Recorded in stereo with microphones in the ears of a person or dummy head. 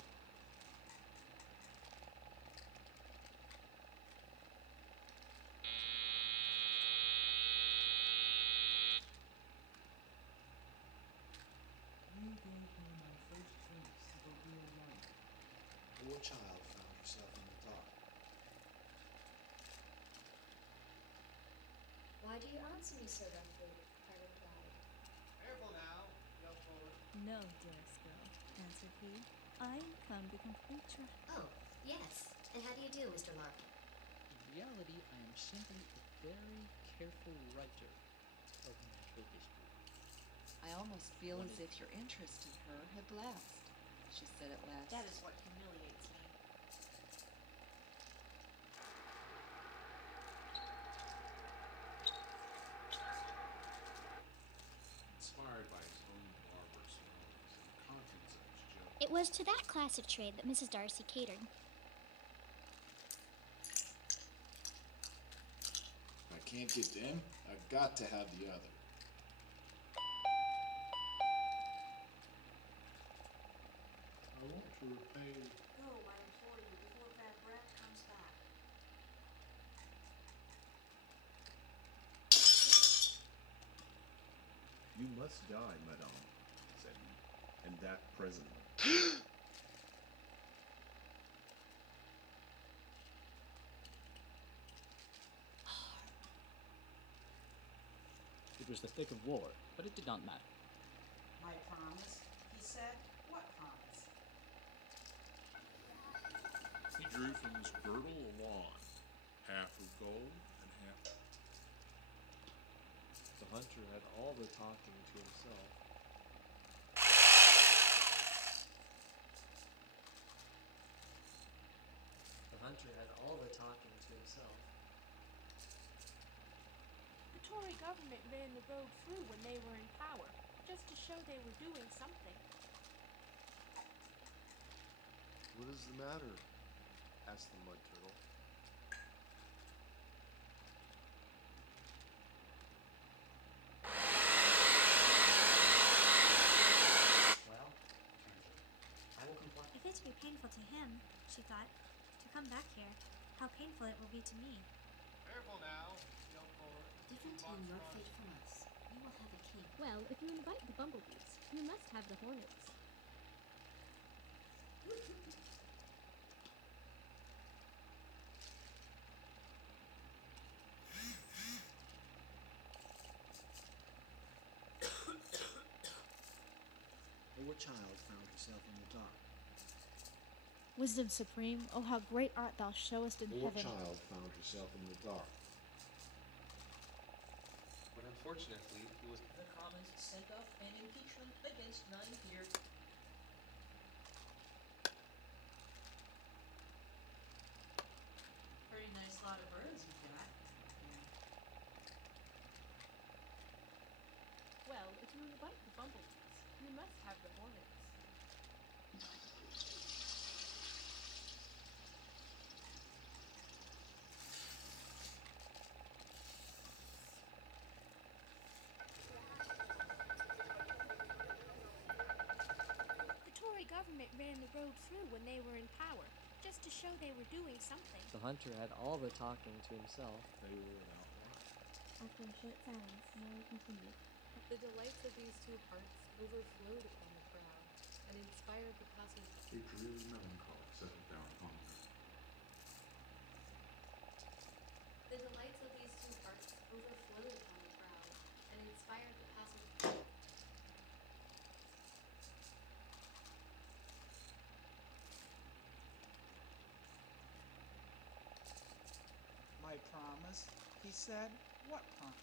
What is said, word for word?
Poor child found herself in the dark. Why do you answer me so roughly? I replied. Careful now, young forward. No, dearest girl, answered he. I am come to complete your... Oh, yes. And how do you do, Mister Martin? In reality, I am simply a very careful writer of natural history. I almost feel what as if your interest in her had lapsed, she said at last. That is what humiliates me. Inspired by his own barbarous wrongs and the contents of his joke. It was to that class of trade that Missus Darcy catered. If I can't get in, I've got to have the other. I want to repay... Go, I implore you, before Van Brandt comes back. You must die, madame, said he, and that presently. It was the thick of war, but it did not matter. My promise, he said. What promise? He drew from his girdle a wand, half of gold and half. The hunter had all the talking to himself. The hunter had all the talking to himself. The Tory government ran the road through when they were in power, just to show they were doing something. What is the matter? Asked the mud turtle. Well, I will comply. If it to be painful to him, she thought, to come back here, how painful it will be to me. Careful now, young forward. Different in your fate from us. You will have a king. Well, if you invite the bumblebees, you must have the hornets. Poor child found herself in the dark. Wisdom supreme, oh how great art thou showest in Poor heaven. Poor child found herself in the dark. But unfortunately, it was the Commons sent off an impeachment against nine here. Pretty nice lot of birds you've got. Yeah. Well, if you invite the bumblebees, you must have the hornets. Government ran the road through when they were in power, just to show they were doing something. The hunter had all the talking to himself. They were without one. After a short silence, Mary continued. The delights of these two hearts overflowed upon the crowd and inspired the passage. A dreary melancholy settled down upon her. The delights of these two hearts overflowed upon the crowd and inspired the passage. My promise, he said. What promise?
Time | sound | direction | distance
5.6 | a buzzer | 50° right (ahead or behind) | 0.7 m
12.1 | a woman speaking | 70° left (ahead or behind) | 3.5 m
15.9 | a man speaking | 55° left (ahead or behind) | 4.5 m
22.2 | a woman speaking | 60° left (ahead or behind) | 8.5 m
25.4 | a man speaking | 50° left (ahead or behind) | 9 m
27.1 | a woman speaking | 45° left (ahead or behind) | 0.6 m
31.3 | a woman speaking | 80° left | 5 m
34.3 | a man speaking | 50° left (ahead or behind) | 1.3 m
40.6 | a woman speaking | 5° right (ahead or behind) | 2.5 m
44.9 | a woman speaking | 20° left (ahead or behind) | 4.5 m
48.8 | a doorbell | 10° left (ahead or behind) | 6 m
55.1 | a man speaking | 55° left (ahead or behind) | 4.5 m
59.0 | a woman speaking | 40° right (ahead or behind) | 0.7 m
63.1 | crushing | 65° left (ahead or behind) | 6 m
66.3 | a man speaking | 55° left (ahead or behind) | 4 m
70.0 | a chime | centre (ahead or behind) | 0.8 m
74.3 | a man speaking | 85° left | 4 m
75.8 | a woman speaking | 55° left (ahead or behind) | 8 m
82.3 | breaking glass | 60° left (ahead or behind) | 4 m
85.0 | a man speaking | 70° right (ahead or behind) | 1.8 m
88.8 | a gasp | 10° left (ahead or behind) | 1.0 m
95.7 | whispering | 35° right (ahead or behind) | 1.6 m
98.6 | a man speaking | 25° left (ahead or behind) | 0.8 m
101.4 | a woman speaking | 40° left (ahead or behind) | 10 m
105.5 | tapping | 60° left (ahead or behind) | 2 m
107.0 | a man speaking | 75° left (ahead or behind) | 1.8 m
111.0 | a cowbell | 60° right (ahead or behind) | 1.5 m
113.4 | a man speaking | 30° left (ahead or behind) | 1.5 m
117.0 | sawing | 20° right (ahead or behind) | 0.7 m
122.5 | a man speaking | 80° left | 8.5 m
127.3 | a woman speaking | 15° right (ahead or behind) | 1.6 m
133.8 | a whoosh | 65° right (ahead or behind) | 3.5 m
135.5 | a man speaking | 15° left (ahead or behind) | 1.5 m
138.9 | tapping | 70° left (ahead or behind) | 7.5 m
143.8 | a hair dryer | 15° right (ahead or behind) | 0.7 m
147.4 | a man speaking | 40° left (ahead or behind) | 6.5 m
149.7 | a woman speaking | 70° left (ahead or behind) | 1.5 m
155.2 | a man speaking | 5° left (ahead or behind) | 5.5 m
157.1 | a woman speaking | 85° left | 4 m
159.8 | a woman speaking | 55° right (ahead or behind) | 0.6 m
164.8 | laughter | 80° left | 6 m
170.8 | a phone buzzing | 40° left (ahead or behind) | 2.5 m
174.8 | a cough | 60° left (ahead or behind) | 4.5 m
177.3 | a man speaking | 85° right | 3 m
180.8 | a woman speaking | 25° left (ahead or behind) | 0.5 m
183.2 | a man speaking | 15° left (ahead or behind) | 5 m
187.9 | a man speaking | 20° left (ahead or behind) | 7 m
189.3 | a man speaking | 15° left (ahead or behind) | 6.5 m
192.5 | chopping | 65° left (ahead or behind) | 1.1 m
198.7 | a woman speaking | 80° left | 9.5 m
204.7 | a woman speaking | 10° right (ahead or behind) | 2.5 m
208.9 | a toilet flushing | 30° left (ahead or behind) | 8 m
214.1 | tearing paper | 60° left (ahead or behind) | 6 m
218.8 | tapping | 80° right | 4 m
223.2 | a woman speaking | 35° left (ahead or behind) | 0.7 m
228.1 | a man speaking | 30° right (ahead or behind) | 0.8 m
230.4 | a man speaking | 65° left (ahead or behind) | 1.5 m
232.0 | a woman speaking | 10° left (ahead or behind) | 2 m
234.5 | a woman speaking | 85° right | 4 m
239.5 | a man speaking | 65° left (ahead or behind) | 5 m
245.1 | a woman speaking | 65° left (ahead or behind) | 7.5 m
249.8 | a door slam | 60° left (ahead or behind) | 4 m
259.6 | a woman speaking | 20° left (ahead or behind) | 2 m